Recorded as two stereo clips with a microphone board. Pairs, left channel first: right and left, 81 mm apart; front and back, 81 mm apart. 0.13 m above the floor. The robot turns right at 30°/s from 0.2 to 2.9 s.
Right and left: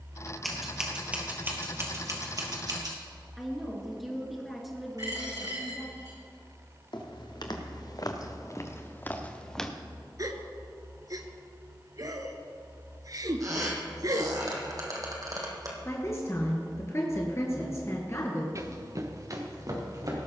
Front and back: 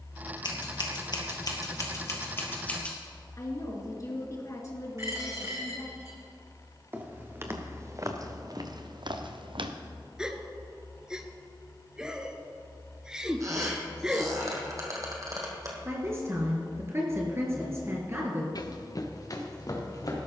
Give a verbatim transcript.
I know you you could actually believe in stuff like that. By this time, the prince and princess had gotta go.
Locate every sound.
0.4 s scissors: straight ahead, 2.5 m; by 3.0 s 75° left, 2.5 m
3.4 s a woman speaking: straight ahead, 2 m
5.0 s a dropped coin: 130° left, 3 m
6.9 s footsteps: 115° right, 2 m; by 9.7 s 175° right, 1.3 m
10.2 s a gasp: 100° left, 1.1 m
13.4 s a squeak: 135° left, 2.5 m
15.8 s a woman speaking: 135° right, 1.9 m
18.6 s running footsteps: 40° left, 0.8 m; by 20.3 s 45° left, 3.5 m